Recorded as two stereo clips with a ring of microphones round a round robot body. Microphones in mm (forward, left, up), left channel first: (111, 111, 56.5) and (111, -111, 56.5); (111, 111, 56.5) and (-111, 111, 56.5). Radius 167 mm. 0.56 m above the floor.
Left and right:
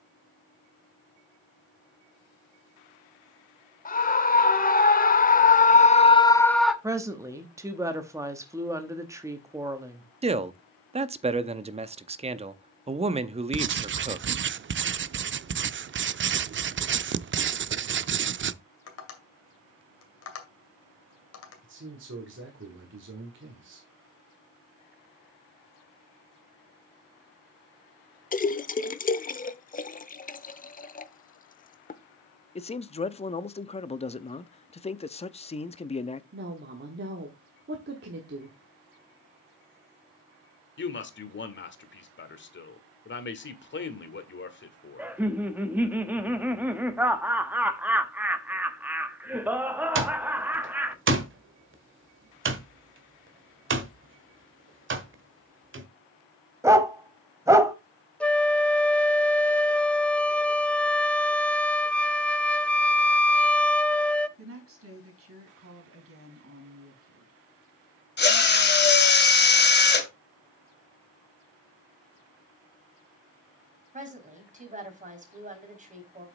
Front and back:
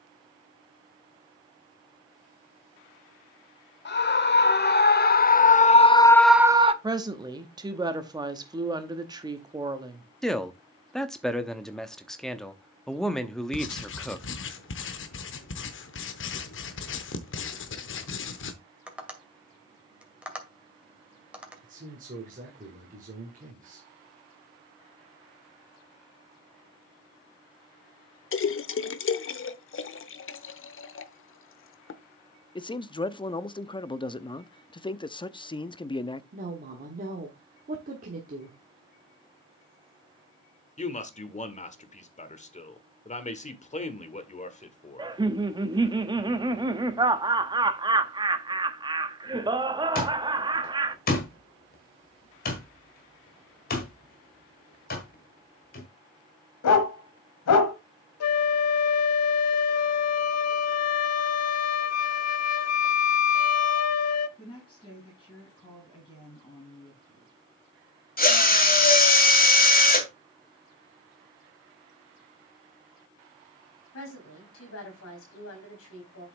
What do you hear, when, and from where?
3.9 s a scream: 40° left, 1.9 m; by 6.7 s 175° right, 0.6 m
6.8 s a woman speaking: 145° right, 0.9 m
10.2 s a man speaking: 85° right, 0.6 m
13.5 s writing: 45° right, 0.5 m
18.9 s tapping: 95° left, 2.5 m
21.6 s a man speaking: 125° right, 1.6 m
28.3 s a splash: 35° left, 0.8 m
32.5 s a man speaking: 50° left, 0.7 m
36.3 s a woman speaking: 130° right, 1.1 m
40.8 s a man speaking: 55° left, 1.7 m
45.0 s laughter: 160° right, 0.9 m
50.0 s an alarm clock: 60° right, 1.4 m
56.6 s a dog barking: 10° right, 1.1 m
58.2 s a flute: 5° left, 0.9 m
64.4 s a woman speaking: 75° right, 4.5 m
68.2 s a drill: 50° left, 2.5 m
73.9 s a woman speaking: 35° right, 4 m